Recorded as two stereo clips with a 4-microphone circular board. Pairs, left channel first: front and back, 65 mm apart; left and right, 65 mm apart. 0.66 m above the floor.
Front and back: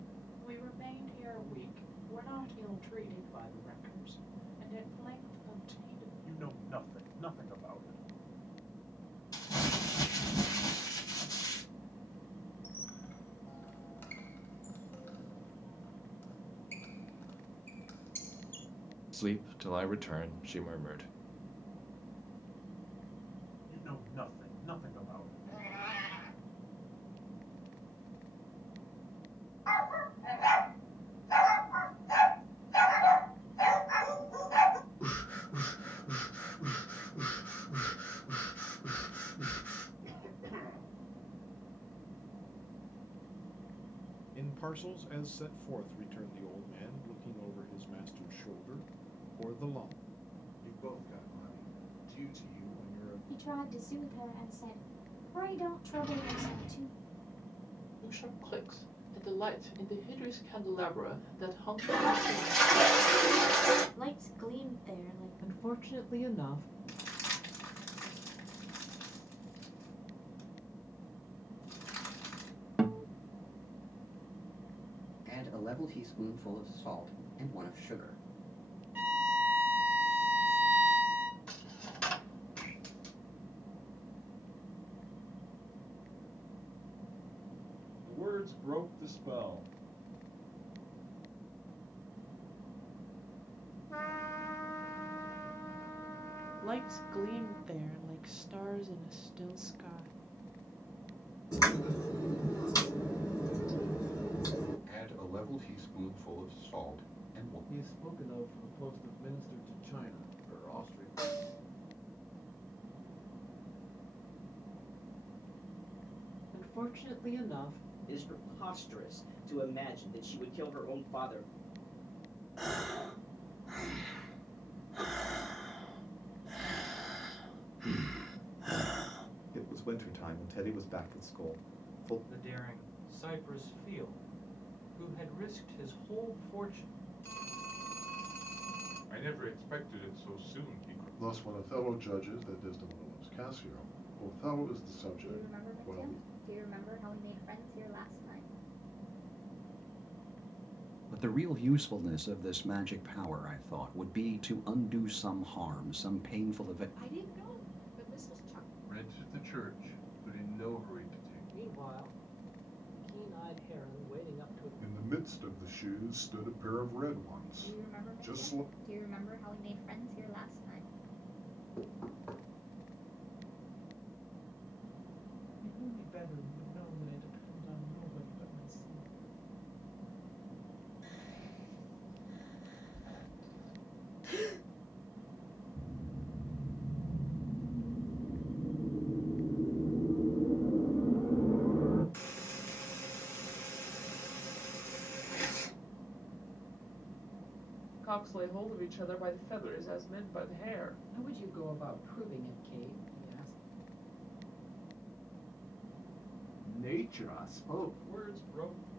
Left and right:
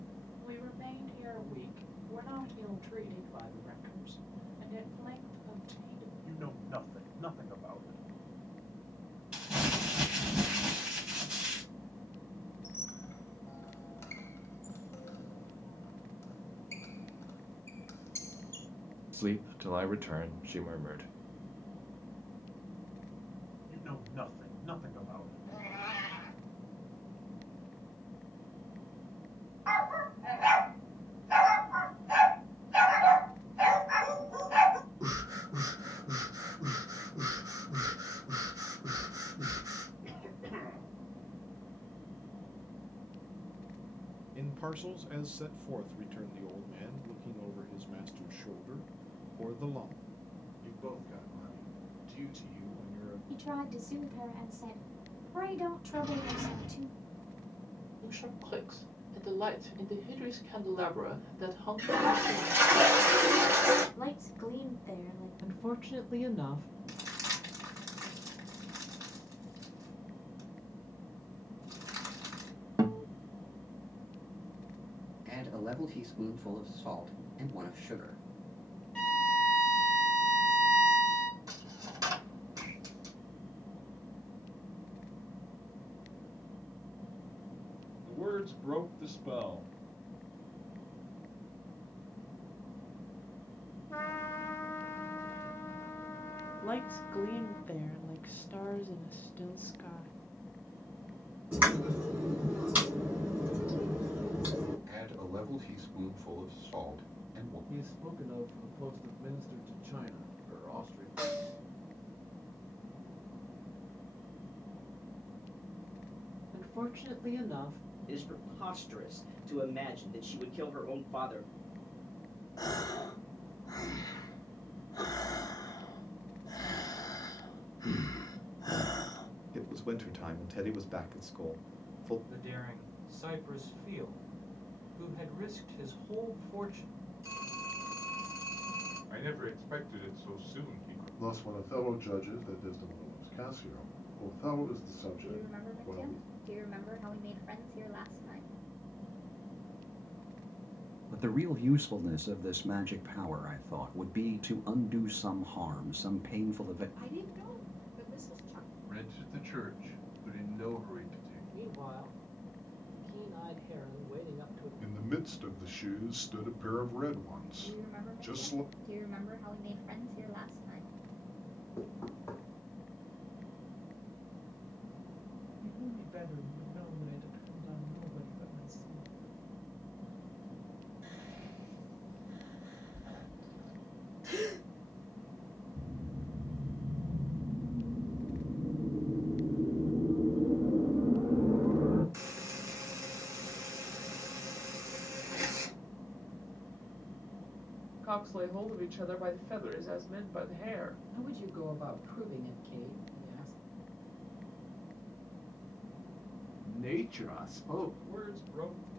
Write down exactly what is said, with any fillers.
We remained here a week, were not ill-treated by the wreckers, and at length obtained... You know nothing, nothing about it. Sleep till I return, she murmured. You know nothing, nothing about it. In parcels as set forth, returned the old man, looking over his master's shoulder, or the lump. You both got money, due to you when you're a... He tried to soothe her and said, pray don't trouble yourself too. No sharp clicks, and the light in the hideous candelabra that hung from the ceiling. Lights gleamed there like... Unfortunately enough... Add a level teaspoonful of salt and one of sugar. The words broke the spell. Lights gleamed there like stars in a still sky. Add a level teaspoonful of salt and one. He is spoken of for the post of minister to China, or Austria. Unfortunately enough, it is preposterous to imagine that she would kill her own father. It was wintertime and Teddy was back in school. Full the daring Cypress Field, who had risked his whole fortune. I never expected it so soon, he could. Thus, when Othello judges that Desdemona loves Cassio, Othello is the subject. Do you remember, Matthew? We... Do you remember how we made friends here last time? But the real usefulness of this magic power, I thought, would be to undo some harm, some painful event. I didn't know, but Missus Chuck rented the church, but in no hurry to take. Meanwhile, the keen-eyed heron wading up to it. In the midst of the shoes stood a pair of red ones. Do you remember, Just sl- Do you remember how we made friends here last time? You knew me better and would know that I depend on nobody but myself. Cocks lay hold of each other by the feathers as men by the hair. How would you go about proving it, Kate? He asked. Nature, I suppose. Words broke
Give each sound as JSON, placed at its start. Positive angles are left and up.
{"t": 0.4, "sound": "a woman speaking", "azimuth_deg": -75, "distance_m": 1.9}
{"t": 6.2, "sound": "a man speaking", "azimuth_deg": -65, "distance_m": 1.7}
{"t": 9.3, "sound": "crumpling", "azimuth_deg": -20, "distance_m": 1.8}
{"t": 12.6, "sound": "a squeak", "azimuth_deg": 50, "distance_m": 0.6}
{"t": 19.1, "sound": "a man speaking", "azimuth_deg": -85, "distance_m": 0.6}
{"t": 23.7, "sound": "a man speaking", "azimuth_deg": -10, "distance_m": 1.8}
{"t": 25.5, "sound": "a cat meowing", "azimuth_deg": 55, "distance_m": 1.0}
{"t": 29.7, "sound": "a dog barking", "azimuth_deg": -25, "distance_m": 2.0}
{"t": 35.0, "sound": "breathing", "azimuth_deg": -65, "distance_m": 1.0}
{"t": 40.0, "sound": "a cough", "azimuth_deg": -160, "distance_m": 0.9}
{"t": 44.4, "sound": "a man speaking", "azimuth_deg": -40, "distance_m": 0.5}
{"t": 50.6, "sound": "a man speaking", "azimuth_deg": -10, "distance_m": 1.3}
{"t": 53.3, "sound": "a woman speaking", "azimuth_deg": -15, "distance_m": 1.8}
{"t": 55.9, "sound": "a drawer", "azimuth_deg": -70, "distance_m": 1.5}
{"t": 58.0, "sound": "a woman speaking", "azimuth_deg": -45, "distance_m": 2.5}
{"t": 61.8, "sound": "a toilet flushing", "azimuth_deg": -80, "distance_m": 1.2}
{"t": 64.0, "sound": "a woman speaking", "azimuth_deg": 70, "distance_m": 1.6}
{"t": 65.4, "sound": "a woman speaking", "azimuth_deg": 0, "distance_m": 0.7}
{"t": 66.9, "sound": "crumpling", "azimuth_deg": -55, "distance_m": 2.5}
{"t": 72.8, "sound": "a guitar", "azimuth_deg": -95, "distance_m": 0.6}
{"t": 75.2, "sound": "a man speaking", "azimuth_deg": -20, "distance_m": 2.0}
{"t": 79.0, "sound": "a violin", "azimuth_deg": 155, "distance_m": 1.3}
{"t": 81.5, "sound": "a dropped coin", "azimuth_deg": -75, "distance_m": 1.2}
{"t": 88.1, "sound": "a man speaking", "azimuth_deg": 180, "distance_m": 1.0}
{"t": 93.9, "sound": "a trumpet", "azimuth_deg": 35, "distance_m": 0.8}
{"t": 96.6, "sound": "a woman speaking", "azimuth_deg": 110, "distance_m": 0.5}
{"t": 101.5, "sound": "a pop", "azimuth_deg": -25, "distance_m": 2.5}
{"t": 104.9, "sound": "a man speaking", "azimuth_deg": -65, "distance_m": 2.5}
{"t": 107.7, "sound": "a man speaking", "azimuth_deg": -50, "distance_m": 0.8}
{"t": 111.2, "sound": "a snare drum", "azimuth_deg": -25, "distance_m": 2.5}
{"t": 116.5, "sound": "a woman speaking", "azimuth_deg": -40, "distance_m": 1.6}
{"t": 118.1, "sound": "a man speaking", "azimuth_deg": -5, "distance_m": 1.1}
{"t": 122.6, "sound": "a gasp", "azimuth_deg": 85, "distance_m": 0.5}
{"t": 129.5, "sound": "a man speaking", "azimuth_deg": -10, "distance_m": 0.9}
{"t": 132.3, "sound": "a man speaking", "azimuth_deg": -60, "distance_m": 2.0}
{"t": 137.2, "sound": "a phone ringing", "azimuth_deg": -55, "distance_m": 1.3}
{"t": 139.1, "sound": "a man speaking", "azimuth_deg": -70, "distance_m": 2.5}
{"t": 141.2, "sound": "a man speaking", "azimuth_deg": 80, "distance_m": 1.1}
{"t": 145.2, "sound": "a woman speaking", "azimuth_deg": -150, "distance_m": 0.9}
{"t": 151.1, "sound": "a man speaking", "azimuth_deg": -105, "distance_m": 0.6}
{"t": 157.0, "sound": "a woman speaking", "azimuth_deg": -85, "distance_m": 1.3}
{"t": 158.9, "sound": "a man speaking", "azimuth_deg": -30, "distance_m": 2.5}
{"t": 161.5, "sound": "a man speaking", "azimuth_deg": -55, "distance_m": 2.5}
{"t": 164.8, "sound": "a man speaking", "azimuth_deg": 180, "distance_m": 0.9}
{"t": 167.6, "sound": "a woman speaking", "azimuth_deg": -80, "distance_m": 2.0}
{"t": 171.8, "sound": "knocking", "azimuth_deg": 60, "distance_m": 1.1}
{"t": 175.6, "sound": "a woman speaking", "azimuth_deg": -55, "distance_m": 1.5}
{"t": 181.0, "sound": "whispering", "azimuth_deg": -35, "distance_m": 2.5}
{"t": 184.2, "sound": "a gasp", "azimuth_deg": -50, "distance_m": 1.7}
{"t": 185.8, "sound": "a whoosh", "azimuth_deg": -55, "distance_m": 2.5}
{"t": 192.1, "sound": "a buzzer", "azimuth_deg": -55, "distance_m": 1.1}
{"t": 198.0, "sound": "a woman speaking", "azimuth_deg": -30, "distance_m": 2.0}
{"t": 201.1, "sound": "a woman speaking", "azimuth_deg": -50, "distance_m": 1.9}
{"t": 206.6, "sound": "a man speaking", "azimuth_deg": 0, "distance_m": 1.6}
{"t": 208.0, "sound": "a man speaking", "azimuth_deg": -75, "distance_m": 2.5}